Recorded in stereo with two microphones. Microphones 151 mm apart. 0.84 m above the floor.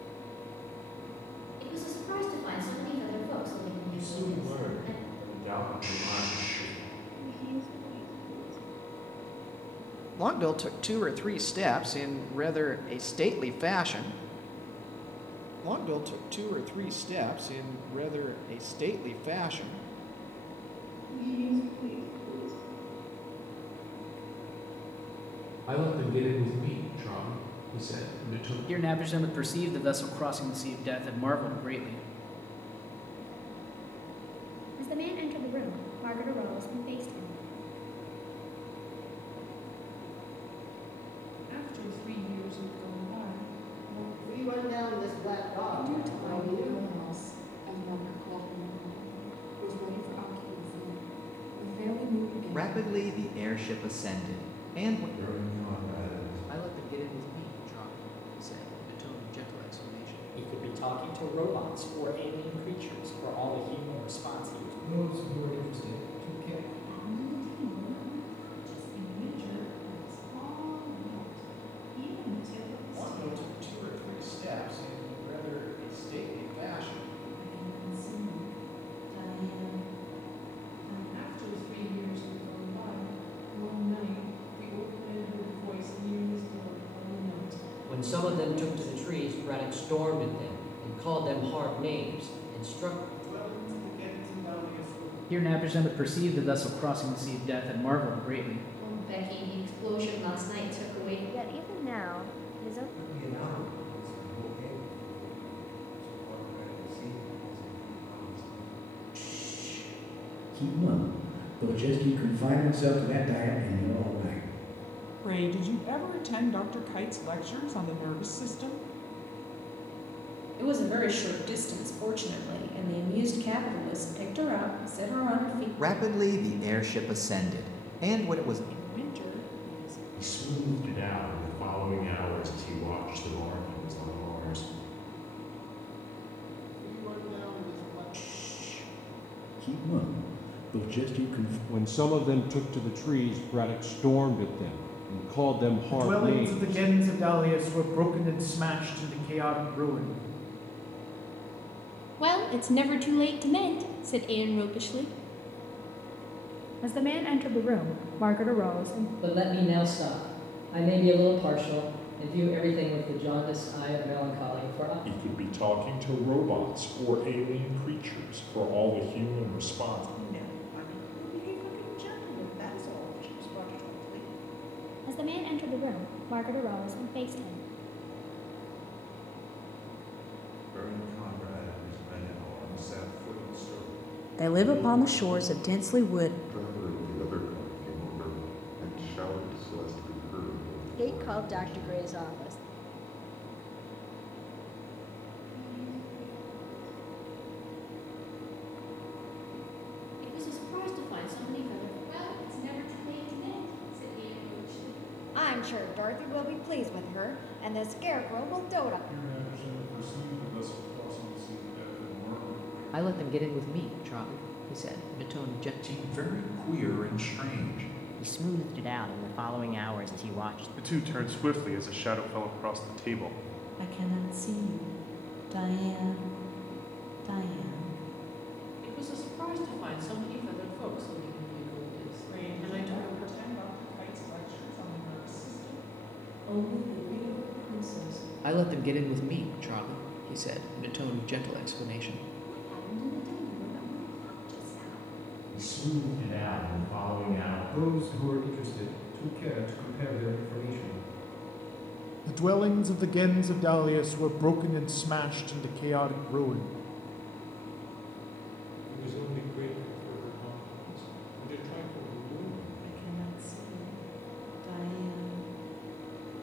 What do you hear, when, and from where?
1.6 s a woman speaking: 75° left (ahead or behind), 3.5 m; by 4.9 s 65° left (ahead or behind), 5 m
3.9 s a man speaking: 50° right (ahead or behind), 3.5 m
5.8 s a man speaking: 65° right (ahead or behind), 2.5 m
7.2 s a woman speaking: 50° right (ahead or behind), 1.1 m
10.2 s a man speaking: 5° left (ahead or behind), 0.7 m
15.6 s a man speaking: 50° right (ahead or behind), 0.5 m
21.0 s a woman speaking: 60° right (ahead or behind), 3 m
25.7 s a woman speaking: 30° right (ahead or behind), 1.9 m
28.7 s a man speaking: centre (ahead or behind), 1.1 m
34.8 s a woman speaking: 75° right (ahead or behind), 1.2 m
41.5 s a woman speaking: 60° right (ahead or behind), 1.8 m
44.2 s a man speaking: 55° left (ahead or behind), 2.5 m
45.7 s a woman speaking: 75° right (ahead or behind), 2 m
52.5 s a man speaking: 5° right (ahead or behind), 1.0 m
55.2 s a man speaking: 70° right (ahead or behind), 3.5 m
56.5 s a woman speaking: 20° left (ahead or behind), 1.2 m
60.4 s a man speaking: 60° left (ahead or behind), 2.0 m
64.8 s a man speaking: 60° right (ahead or behind), 6 m
66.6 s a woman speaking: 80° right, 4.5 m
69.0 s a woman speaking: 50° right (ahead or behind), 5 m
72.9 s a man speaking: 45° right (ahead or behind), 4 m
77.4 s a woman speaking: 60° right (ahead or behind), 3.5 m
81.1 s a woman speaking: 60° right (ahead or behind), 4.5 m
87.9 s a man speaking: 5° right (ahead or behind), 2.5 m
93.1 s a man speaking: 50° right (ahead or behind), 3.5 m
95.3 s a man speaking: 5° right (ahead or behind), 0.9 m
98.8 s a woman speaking: 65° right (ahead or behind), 3 m
101.3 s a woman speaking: 5° left (ahead or behind), 0.8 m
103.0 s a man speaking: 60° left (ahead or behind), 4 m
109.2 s a man speaking: 70° right (ahead or behind), 3.5 m
115.2 s a woman speaking: 40° left (ahead or behind), 0.8 m
120.6 s a woman speaking: 40° right (ahead or behind), 1.8 m
125.8 s a man speaking: 20° right (ahead or behind), 0.8 m
128.7 s a woman speaking: 50° left (ahead or behind), 1.2 m
130.2 s a man speaking: 65° left (ahead or behind), 2.5 m
136.7 s a man speaking: 40° right (ahead or behind), 1.8 m
138.1 s a man speaking: 50° left (ahead or behind), 1.3 m
141.7 s a man speaking: 25° left (ahead or behind), 0.6 m
145.9 s a man speaking: 10° right (ahead or behind), 1.2 m
152.2 s a woman speaking: 40° left (ahead or behind), 0.8 m
156.8 s a woman speaking: 10° left (ahead or behind), 0.8 m
159.2 s a man speaking: 60° right (ahead or behind), 1.0 m
165.1 s a man speaking: 60° right (ahead or behind), 1.5 m
170.2 s a woman speaking: 65° left (ahead or behind), 1.7 m
175.1 s a woman speaking: 35° right (ahead or behind), 0.9 m
180.7 s a man speaking: 15° right (ahead or behind), 2.5 m
184.4 s a woman speaking: 20° left (ahead or behind), 0.5 m
186.4 s a man speaking: 10° left (ahead or behind), 2.5 m
191.0 s a woman speaking: 5° right (ahead or behind), 0.6 m
195.4 s a woman speaking: 60° right (ahead or behind), 5.5 m
200.2 s a woman speaking: 55° left (ahead or behind), 2 m
202.1 s a woman speaking: 75° right (ahead or behind), 3.5 m
205.3 s a woman speaking: 45° left (ahead or behind), 0.7 m
209.1 s a man speaking: 65° right (ahead or behind), 3.5 m
212.9 s a woman speaking: 5° right (ahead or behind), 0.5 m
215.8 s a man speaking: 5° left (ahead or behind), 2.5 m
218.2 s a man speaking: 5° right (ahead or behind), 0.5 m
220.8 s a man speaking: 10° right (ahead or behind), 1.0 m
223.8 s a woman speaking: 35° right (ahead or behind), 1.2 m
228.8 s a woman speaking: 5° right (ahead or behind), 2.5 m
232.3 s a woman speaking: 40° left (ahead or behind), 3.5 m
236.5 s a woman speaking: 80° right, 3.5 m
238.4 s a woman speaking: 60° right (ahead or behind), 0.8 m
242.5 s a woman speaking: 10° left (ahead or behind), 1.7 m
245.5 s a man speaking: 85° left, 3.5 m
247.7 s a man speaking: 20° left (ahead or behind), 3.5 m
252.3 s a man speaking: 30° left (ahead or behind), 0.6 m
258.9 s a man speaking: 65° left (ahead or behind), 1.8 m
262.8 s a woman speaking: 55° right (ahead or behind), 1.8 m